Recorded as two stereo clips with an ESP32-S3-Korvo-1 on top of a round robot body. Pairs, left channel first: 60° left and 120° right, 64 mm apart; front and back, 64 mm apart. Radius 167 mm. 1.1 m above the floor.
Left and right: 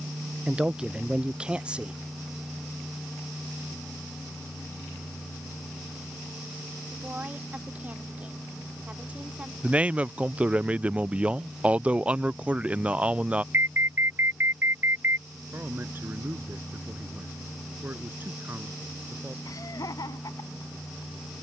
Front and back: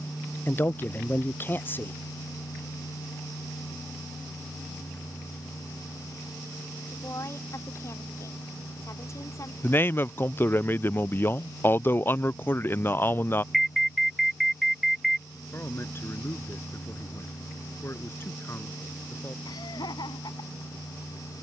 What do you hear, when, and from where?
0.5 s a man speaking: 50° right
6.9 s a woman speaking: 50° right
9.6 s a man speaking: 50° right
13.5 s an alarm: 90° right
15.5 s a man speaking: 55° right
19.4 s laughter: 25° left